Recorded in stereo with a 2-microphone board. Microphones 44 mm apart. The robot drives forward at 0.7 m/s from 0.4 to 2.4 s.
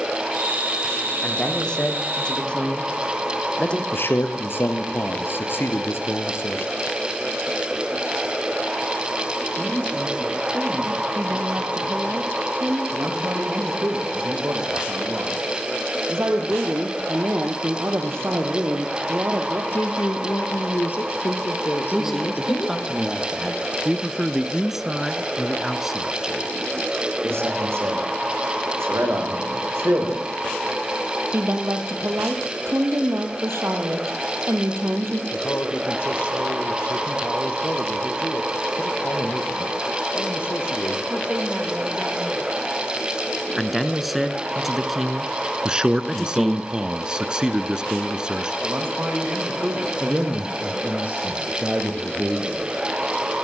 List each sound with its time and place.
1.2 s a man speaking: 20° left (ahead or behind), 5.5 m; by 3.8 s 25° left (ahead or behind), 4.5 m
3.9 s a man speaking: 55° left (ahead or behind), 3 m
9.5 s a woman speaking: 25° right (ahead or behind), 5.5 m
11.2 s a woman speaking: 45° right (ahead or behind), 2 m
12.9 s a man speaking: 55° right (ahead or behind), 4.5 m
16.1 s a man speaking: 65° right (ahead or behind), 3 m
19.7 s a woman speaking: 60° left (ahead or behind), 2.5 m
21.9 s a man speaking: 10° right (ahead or behind), 4 m
23.9 s a man speaking: 5° right (ahead or behind), 1.1 m
27.2 s a man speaking: 65° right (ahead or behind), 8 m
31.3 s a woman speaking: 65° right (ahead or behind), 4 m
35.3 s a man speaking: 60° left (ahead or behind), 2.5 m
41.1 s a woman speaking: 30° right (ahead or behind), 4 m
43.6 s a man speaking: centre (ahead or behind), 1.5 m
45.6 s a man speaking: 20° right (ahead or behind), 1.2 m
48.6 s a man speaking: 50° right (ahead or behind), 6.5 m
50.0 s a man speaking: 30° right (ahead or behind), 3 m